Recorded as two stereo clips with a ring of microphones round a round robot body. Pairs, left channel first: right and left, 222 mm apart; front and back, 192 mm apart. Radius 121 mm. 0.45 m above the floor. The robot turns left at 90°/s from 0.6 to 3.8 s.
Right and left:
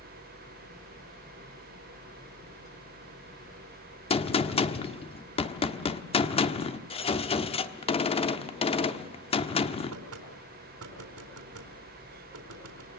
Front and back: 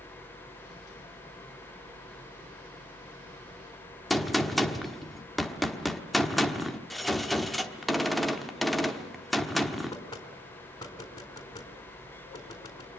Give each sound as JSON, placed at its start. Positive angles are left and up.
{"t": 4.1, "sound": "a gunshot", "azimuth_deg": -90, "distance_m": 1.2}
{"t": 9.9, "sound": "knocking", "azimuth_deg": 70, "distance_m": 4.0}